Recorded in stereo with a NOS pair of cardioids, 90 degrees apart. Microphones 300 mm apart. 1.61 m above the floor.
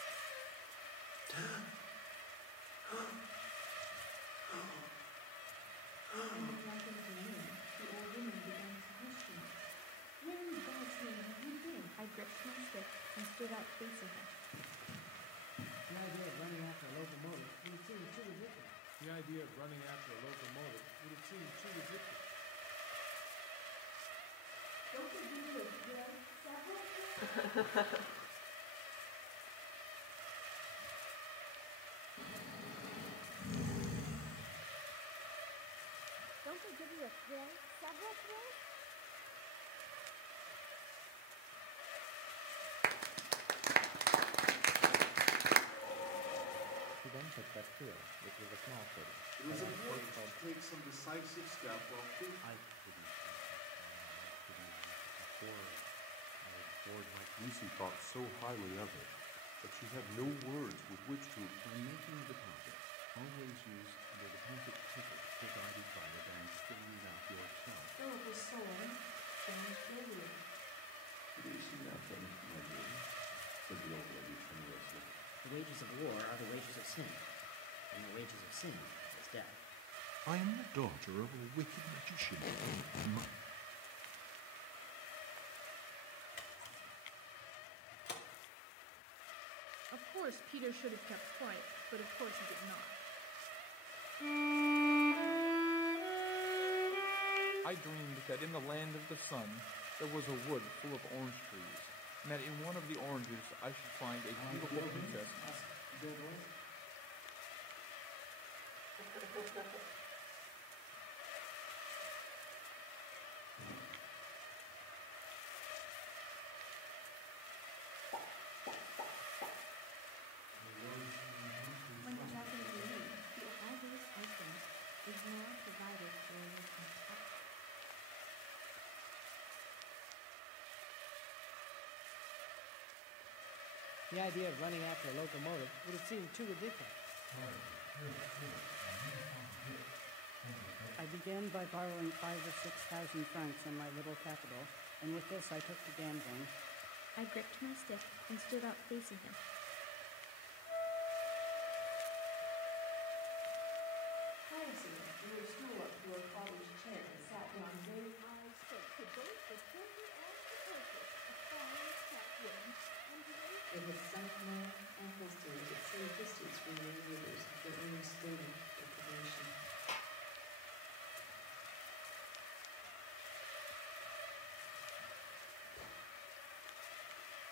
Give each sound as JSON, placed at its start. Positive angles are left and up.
{"t": 1.3, "sound": "a gasp", "azimuth_deg": 15, "distance_m": 3.5}
{"t": 6.3, "sound": "a woman speaking", "azimuth_deg": 20, "distance_m": 3.5}
{"t": 12.0, "sound": "a woman speaking", "azimuth_deg": -5, "distance_m": 1.6}
{"t": 14.5, "sound": "running footsteps", "azimuth_deg": 60, "distance_m": 5.0}
{"t": 15.9, "sound": "a man speaking", "azimuth_deg": 50, "distance_m": 1.5}
{"t": 19.0, "sound": "a man speaking", "azimuth_deg": 50, "distance_m": 1.4}
{"t": 24.9, "sound": "a woman speaking", "azimuth_deg": 60, "distance_m": 5.0}
{"t": 27.2, "sound": "laughter", "azimuth_deg": 60, "distance_m": 0.7}
{"t": 32.2, "sound": "snoring", "azimuth_deg": 45, "distance_m": 5.0}
{"t": 36.5, "sound": "a woman speaking", "azimuth_deg": -15, "distance_m": 0.5}
{"t": 42.8, "sound": "a clap", "azimuth_deg": -35, "distance_m": 0.9}
{"t": 45.7, "sound": "a whoosh", "azimuth_deg": 45, "distance_m": 3.5}
{"t": 47.0, "sound": "a man speaking", "azimuth_deg": -20, "distance_m": 0.7}
{"t": 49.4, "sound": "a man speaking", "azimuth_deg": 10, "distance_m": 3.0}
{"t": 52.4, "sound": "a man speaking", "azimuth_deg": -55, "distance_m": 0.8}
{"t": 57.4, "sound": "a man speaking", "azimuth_deg": 10, "distance_m": 1.2}
{"t": 61.6, "sound": "a man speaking", "azimuth_deg": -50, "distance_m": 0.9}
{"t": 68.0, "sound": "a woman speaking", "azimuth_deg": 65, "distance_m": 2.5}
{"t": 71.4, "sound": "a man speaking", "azimuth_deg": 25, "distance_m": 3.5}
{"t": 75.4, "sound": "a man speaking", "azimuth_deg": 45, "distance_m": 1.3}
{"t": 80.3, "sound": "a man speaking", "azimuth_deg": -65, "distance_m": 0.5}
{"t": 82.2, "sound": "tape being pulled", "azimuth_deg": 30, "distance_m": 0.6}
{"t": 86.4, "sound": "a camera shutter", "azimuth_deg": 35, "distance_m": 2.5}
{"t": 89.9, "sound": "a woman speaking", "azimuth_deg": -45, "distance_m": 0.7}
{"t": 94.2, "sound": "a violin", "azimuth_deg": 10, "distance_m": 2.5}
{"t": 97.6, "sound": "a man speaking", "azimuth_deg": 5, "distance_m": 0.7}
{"t": 104.3, "sound": "a man speaking", "azimuth_deg": 30, "distance_m": 3.5}
{"t": 109.0, "sound": "laughter", "azimuth_deg": -10, "distance_m": 2.5}
{"t": 113.6, "sound": "a thud", "azimuth_deg": 70, "distance_m": 5.0}
{"t": 118.1, "sound": "a pop", "azimuth_deg": 55, "distance_m": 4.0}
{"t": 120.5, "sound": "a man speaking", "azimuth_deg": -65, "distance_m": 3.0}
{"t": 122.0, "sound": "a woman speaking", "azimuth_deg": 0, "distance_m": 3.0}
{"t": 123.6, "sound": "a woman speaking", "azimuth_deg": -55, "distance_m": 1.1}
{"t": 134.1, "sound": "a man speaking", "azimuth_deg": 25, "distance_m": 0.6}
{"t": 137.3, "sound": "a man speaking", "azimuth_deg": 45, "distance_m": 8.0}
{"t": 141.0, "sound": "a man speaking", "azimuth_deg": -5, "distance_m": 0.7}
{"t": 147.2, "sound": "a woman speaking", "azimuth_deg": 45, "distance_m": 0.7}
{"t": 150.7, "sound": "a flute", "azimuth_deg": 35, "distance_m": 1.1}
{"t": 154.4, "sound": "a woman speaking", "azimuth_deg": 70, "distance_m": 3.5}
{"t": 158.2, "sound": "a woman speaking", "azimuth_deg": 40, "distance_m": 1.0}
{"t": 163.7, "sound": "a woman speaking", "azimuth_deg": 30, "distance_m": 4.5}
{"t": 165.2, "sound": "a woman speaking", "azimuth_deg": 35, "distance_m": 4.5}
{"t": 169.9, "sound": "a gunshot", "azimuth_deg": 25, "distance_m": 1.2}
{"t": 175.8, "sound": "a gunshot", "azimuth_deg": 50, "distance_m": 8.0}